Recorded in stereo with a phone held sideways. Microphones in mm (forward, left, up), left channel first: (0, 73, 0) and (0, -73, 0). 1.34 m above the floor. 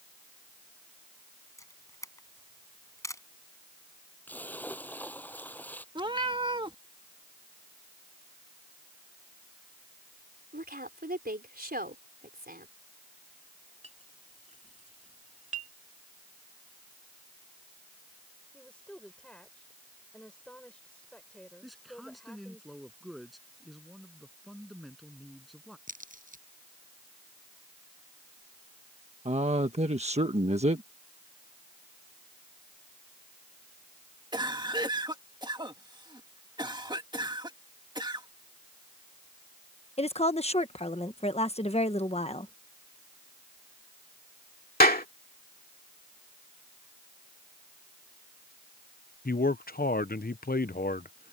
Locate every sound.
1.6 s a camera shutter: 20° left (ahead or behind)
4.3 s a splash: 10° left (ahead or behind)
6.0 s a cat meowing: 30° right (ahead or behind)
10.5 s a woman speaking: 80° right
13.8 s a clink: 50° right (ahead or behind)
18.5 s a woman speaking: 5° left (ahead or behind)
21.6 s a man speaking: centre (ahead or behind)
25.9 s a crack: 60° right (ahead or behind)
29.2 s a man speaking: 45° right (ahead or behind)
34.3 s a cough: 30° right (ahead or behind)
40.0 s a woman speaking: 45° left (ahead or behind)
44.8 s a clap: 75° left (ahead or behind)
49.2 s a man speaking: 75° left (ahead or behind)